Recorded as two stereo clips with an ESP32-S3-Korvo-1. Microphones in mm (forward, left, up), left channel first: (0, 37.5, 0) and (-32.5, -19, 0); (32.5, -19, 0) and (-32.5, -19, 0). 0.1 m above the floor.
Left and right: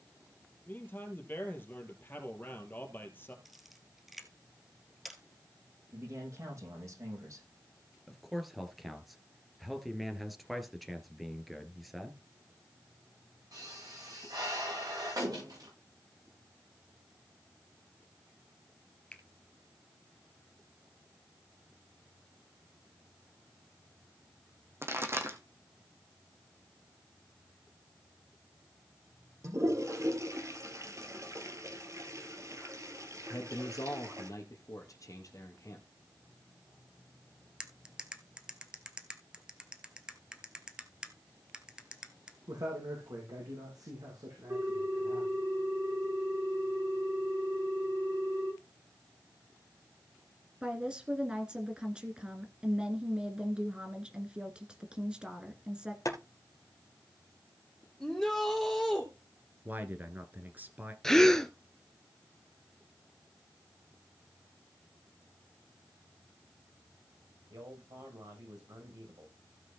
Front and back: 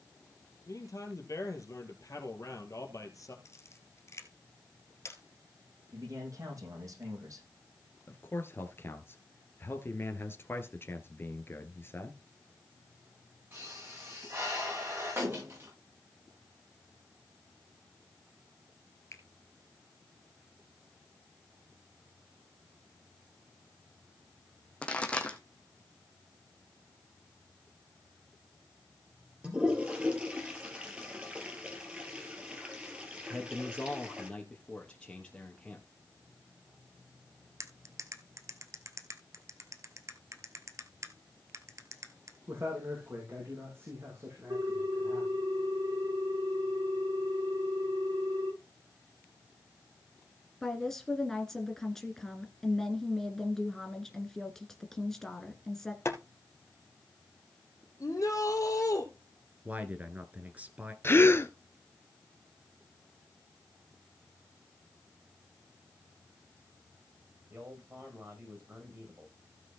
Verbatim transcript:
Meantime, the bear has learned to paddle around all by itself. He began counting on his fingers. Of course health counts. A healthy man has twice the chance of being good, he said. Had been resolved the night before to change their encampment. Without an earthquake, I do not see how such an accident could happen. By this were the knights of the country come, and then he made them do homage and fealty to the king's daughter, and set... No! Why did I not then expire? The old farm lobby was unbeatable.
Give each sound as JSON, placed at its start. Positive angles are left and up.
{"t": 0.7, "sound": "a man speaking", "azimuth_deg": 5, "distance_m": 2.5}
{"t": 3.5, "sound": "a camera shutter", "azimuth_deg": -30, "distance_m": 1.7}
{"t": 5.9, "sound": "a man speaking", "azimuth_deg": -155, "distance_m": 5.5}
{"t": 8.1, "sound": "a man speaking", "azimuth_deg": -30, "distance_m": 1.6}
{"t": 13.5, "sound": "a pop", "azimuth_deg": -135, "distance_m": 6.5}
{"t": 19.1, "sound": "a finger snap", "azimuth_deg": -5, "distance_m": 2.0}
{"t": 24.8, "sound": "a pop", "azimuth_deg": -70, "distance_m": 2.0}
{"t": 29.4, "sound": "a toilet flushing", "azimuth_deg": -110, "distance_m": 2.5}
{"t": 33.3, "sound": "a man speaking", "azimuth_deg": 70, "distance_m": 2.5}
{"t": 37.6, "sound": "cutlery clinking", "azimuth_deg": 165, "distance_m": 1.2}
{"t": 42.5, "sound": "a man speaking", "azimuth_deg": -130, "distance_m": 5.5}
{"t": 44.5, "sound": "a ringtone", "azimuth_deg": -170, "distance_m": 4.5}
{"t": 50.6, "sound": "a woman speaking", "azimuth_deg": -70, "distance_m": 1.4}
{"t": 56.0, "sound": "boiling", "azimuth_deg": 40, "distance_m": 2.0}
{"t": 58.0, "sound": "a shout", "azimuth_deg": -25, "distance_m": 3.5}
{"t": 59.6, "sound": "a man speaking", "azimuth_deg": -140, "distance_m": 1.3}
{"t": 61.0, "sound": "a gasp", "azimuth_deg": -20, "distance_m": 0.8}
{"t": 67.5, "sound": "a man speaking", "azimuth_deg": -120, "distance_m": 6.0}